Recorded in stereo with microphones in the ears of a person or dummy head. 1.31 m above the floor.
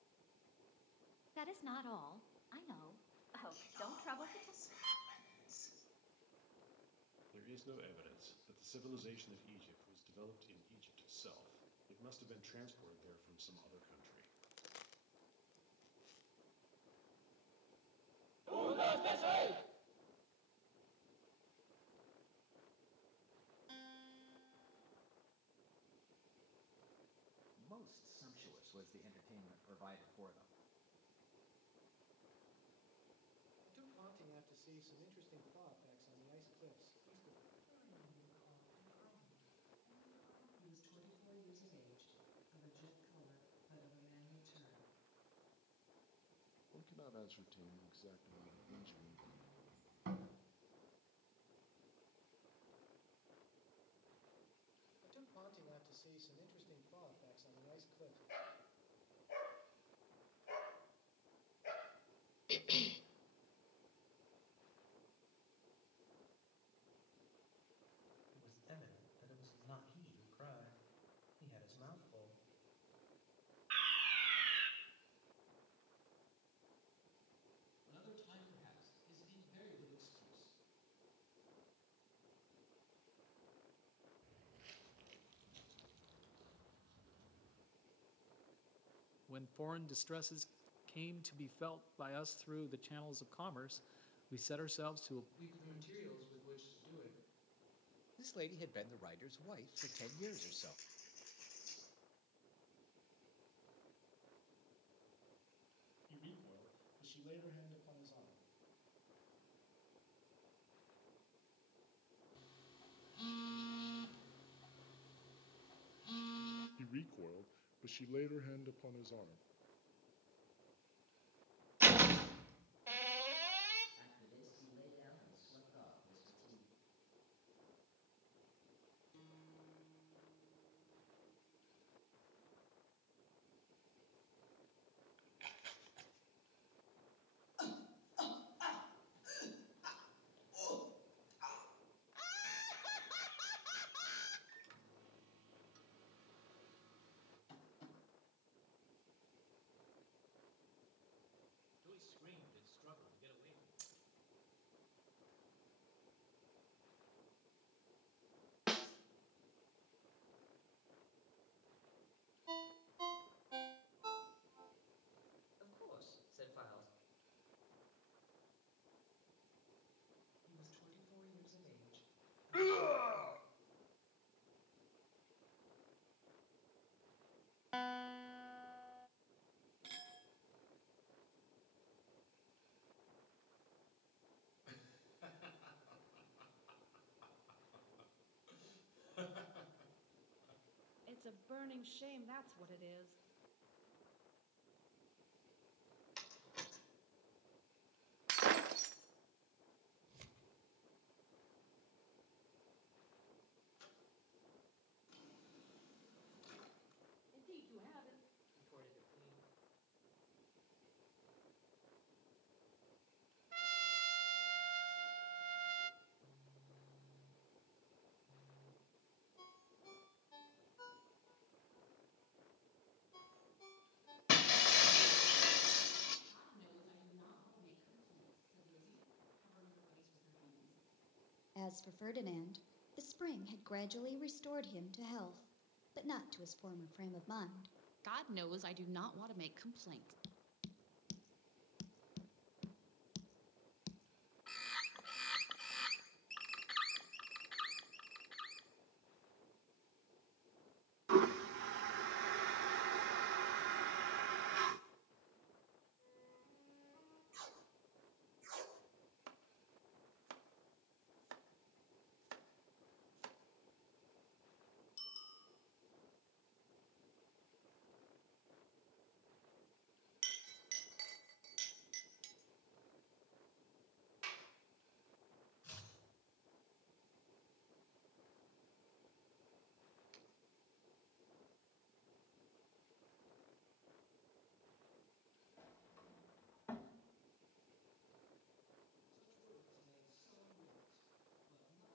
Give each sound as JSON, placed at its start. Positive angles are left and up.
{"t": 1.4, "sound": "a woman speaking", "side_deg": 40, "distance_m": 0.8}
{"t": 3.5, "sound": "whispering", "side_deg": 50, "distance_m": 1.4}
{"t": 4.8, "sound": "a violin", "side_deg": -35, "distance_m": 1.2}
{"t": 7.3, "sound": "a man speaking", "side_deg": -35, "distance_m": 2.0}
{"t": 14.2, "sound": "a crack", "side_deg": 55, "distance_m": 0.9}
{"t": 18.5, "sound": "a shout", "side_deg": -30, "distance_m": 1.2}
{"t": 23.7, "sound": "a guitar", "side_deg": -30, "distance_m": 3.5}
{"t": 27.6, "sound": "a man speaking", "side_deg": -15, "distance_m": 1.6}
{"t": 33.6, "sound": "a man speaking", "side_deg": -45, "distance_m": 3.5}
{"t": 37.5, "sound": "a woman speaking", "side_deg": 55, "distance_m": 7.0}
{"t": 40.6, "sound": "a woman speaking", "side_deg": 80, "distance_m": 9.5}
{"t": 46.7, "sound": "a man speaking", "side_deg": 25, "distance_m": 1.2}
{"t": 48.3, "sound": "a sliding door", "side_deg": -50, "distance_m": 1.8}
{"t": 55.0, "sound": "a man speaking", "side_deg": 30, "distance_m": 5.5}
{"t": 58.3, "sound": "a dog barking", "side_deg": 65, "distance_m": 8.0}
{"t": 62.5, "sound": "a cough", "side_deg": 30, "distance_m": 1.0}
{"t": 68.3, "sound": "a man speaking", "side_deg": 35, "distance_m": 5.0}
{"t": 73.7, "sound": "a fire alarm", "side_deg": -70, "distance_m": 4.0}
{"t": 77.9, "sound": "a man speaking", "side_deg": 45, "distance_m": 9.5}
{"t": 84.2, "sound": "footsteps", "side_deg": -45, "distance_m": 1.8}
{"t": 89.3, "sound": "a man speaking", "side_deg": 10, "distance_m": 0.7}
{"t": 95.4, "sound": "a woman speaking", "side_deg": 70, "distance_m": 5.0}
{"t": 98.2, "sound": "a man speaking", "side_deg": 25, "distance_m": 0.8}
{"t": 99.8, "sound": "scissors", "side_deg": 90, "distance_m": 7.5}
{"t": 106.1, "sound": "a man speaking", "side_deg": 45, "distance_m": 7.5}
{"t": 112.3, "sound": "a phone buzzing", "side_deg": 25, "distance_m": 1.7}
{"t": 116.8, "sound": "a man speaking", "side_deg": 45, "distance_m": 0.8}
{"t": 121.8, "sound": "a door slam", "side_deg": -15, "distance_m": 1.6}
{"t": 124.0, "sound": "a man speaking", "side_deg": 85, "distance_m": 7.5}
{"t": 129.1, "sound": "a guitar", "side_deg": 80, "distance_m": 6.0}
{"t": 135.2, "sound": "tearing paper", "side_deg": -35, "distance_m": 1.4}
{"t": 137.6, "sound": "a shout", "side_deg": 75, "distance_m": 8.5}
{"t": 142.1, "sound": "laughter", "side_deg": 15, "distance_m": 1.7}
{"t": 144.5, "sound": "a microwave", "side_deg": -70, "distance_m": 2.5}
{"t": 147.5, "sound": "tapping", "side_deg": 35, "distance_m": 5.5}
{"t": 151.8, "sound": "a man speaking", "side_deg": -80, "distance_m": 4.0}
{"t": 153.8, "sound": "a dropped coin", "side_deg": -75, "distance_m": 3.5}
{"t": 158.7, "sound": "a snare drum", "side_deg": 0, "distance_m": 1.1}
{"t": 162.5, "sound": "a ringtone", "side_deg": -20, "distance_m": 0.5}
{"t": 165.6, "sound": "a man speaking", "side_deg": 75, "distance_m": 5.0}
{"t": 170.5, "sound": "a woman speaking", "side_deg": 60, "distance_m": 6.0}
{"t": 172.5, "sound": "a scream", "side_deg": 30, "distance_m": 2.0}
{"t": 177.7, "sound": "a guitar", "side_deg": 0, "distance_m": 0.5}
{"t": 179.8, "sound": "a clink", "side_deg": -30, "distance_m": 4.0}
{"t": 184.7, "sound": "laughter", "side_deg": 65, "distance_m": 5.5}
{"t": 191.1, "sound": "a woman speaking", "side_deg": -35, "distance_m": 1.3}
{"t": 196.2, "sound": "a door slam", "side_deg": 5, "distance_m": 4.0}
{"t": 198.3, "sound": "breaking glass", "side_deg": -50, "distance_m": 0.9}
{"t": 200.1, "sound": "tearing paper", "side_deg": -45, "distance_m": 2.5}
{"t": 203.8, "sound": "a microwave", "side_deg": 85, "distance_m": 2.5}
{"t": 205.1, "sound": "a drawer", "side_deg": 70, "distance_m": 8.5}
{"t": 207.3, "sound": "a man speaking", "side_deg": 0, "distance_m": 3.0}
{"t": 213.5, "sound": "a trumpet", "side_deg": -45, "distance_m": 1.0}
{"t": 216.0, "sound": "a phone buzzing", "side_deg": -25, "distance_m": 4.0}
{"t": 219.4, "sound": "a ringtone", "side_deg": 20, "distance_m": 3.0}
{"t": 224.3, "sound": "breaking glass", "side_deg": 55, "distance_m": 1.6}
{"t": 226.3, "sound": "a woman speaking", "side_deg": 65, "distance_m": 9.0}
{"t": 231.6, "sound": "a woman speaking", "side_deg": 25, "distance_m": 1.1}
{"t": 238.0, "sound": "a woman speaking", "side_deg": -65, "distance_m": 1.0}
{"t": 240.2, "sound": "tapping", "side_deg": 45, "distance_m": 0.6}
{"t": 244.5, "sound": "a bird", "side_deg": 0, "distance_m": 1.2}
{"t": 251.1, "sound": "a toilet flushing", "side_deg": -50, "distance_m": 0.6}
{"t": 256.0, "sound": "a flute", "side_deg": 40, "distance_m": 4.5}
{"t": 257.3, "sound": "tape being pulled", "side_deg": -55, "distance_m": 1.9}
{"t": 259.3, "sound": "chopping", "side_deg": -70, "distance_m": 1.0}
{"t": 265.0, "sound": "a bicycle bell", "side_deg": 40, "distance_m": 5.5}
{"t": 270.2, "sound": "a clink", "side_deg": -65, "distance_m": 2.0}
{"t": 274.2, "sound": "a clap", "side_deg": -90, "distance_m": 3.5}
{"t": 275.6, "sound": "chopping", "side_deg": 15, "distance_m": 4.5}
{"t": 280.1, "sound": "a finger snap", "side_deg": -55, "distance_m": 3.0}
{"t": 285.6, "sound": "a sliding door", "side_deg": 10, "distance_m": 1.8}
{"t": 289.1, "sound": "a man speaking", "side_deg": 55, "distance_m": 9.5}